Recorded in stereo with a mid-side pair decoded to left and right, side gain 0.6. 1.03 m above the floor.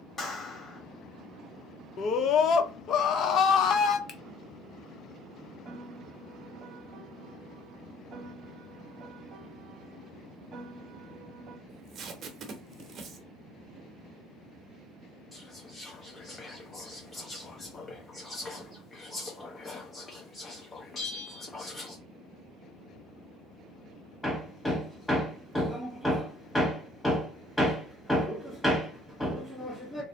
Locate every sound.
0.2 s a clap: 20° left, 1.6 m
2.0 s a scream: 50° left, 0.6 m
4.1 s a finger snap: 40° left, 0.7 m
5.7 s a piano: 45° right, 1.0 m
11.7 s tape being pulled: 50° right, 0.9 m
15.3 s whispering: 25° left, 0.7 m
20.9 s a bell: 30° left, 1.2 m
24.2 s hammering: 10° left, 1.4 m